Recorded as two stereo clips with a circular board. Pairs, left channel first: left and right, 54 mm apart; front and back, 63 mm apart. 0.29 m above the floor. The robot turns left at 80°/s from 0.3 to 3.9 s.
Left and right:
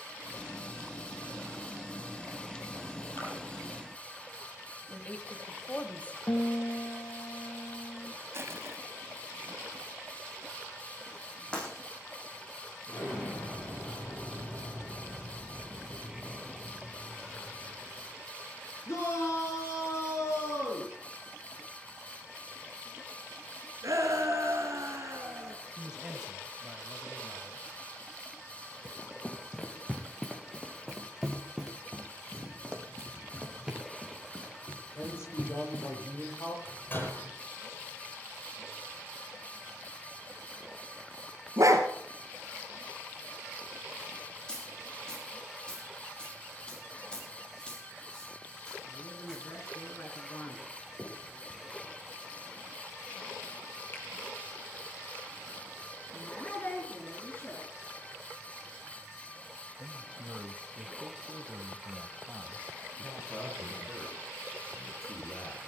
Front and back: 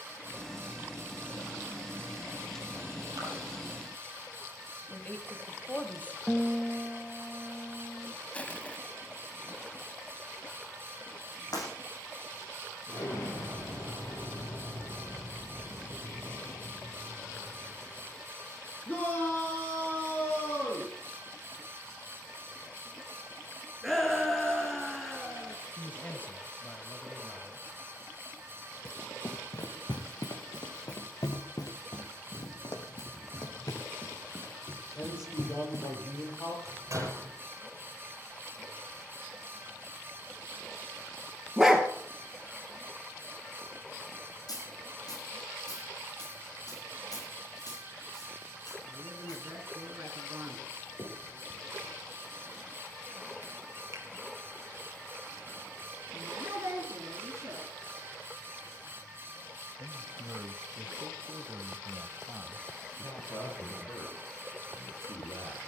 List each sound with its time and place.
3.2 s a splash: 140° left, 9 m; by 3.3 s 130° left, 9 m
4.9 s a woman speaking: 45° left, 1.5 m
6.3 s a guitar: 85° left, 0.7 m
8.3 s crushing: 65° right, 0.8 m
11.5 s breaking glass: 20° left, 9 m
12.9 s an explosion: 50° left, 9 m
18.9 s a shout: 65° left, 3.5 m
23.8 s a shout: 90° right, 3.5 m
25.8 s a man speaking: 25° right, 1.4 m
28.9 s running footsteps: 20° left, 1.6 m; by 35.9 s 20° right, 5 m
34.9 s a man speaking: 50° left, 9.5 m
36.6 s a door slam: 140° left, 6.5 m
41.6 s a dog barking: 95° right, 2.5 m
44.5 s a dropped coin: 15° left, 8 m
48.9 s a man speaking: 130° left, 4 m
51.0 s a finger snap: 5° right, 6 m
53.9 s a finger snap: 140° left, 2.5 m
56.1 s a woman speaking: 145° left, 4.5 m
59.8 s a man speaking: 135° right, 1.1 m
63.0 s a man speaking: 5° left, 5 m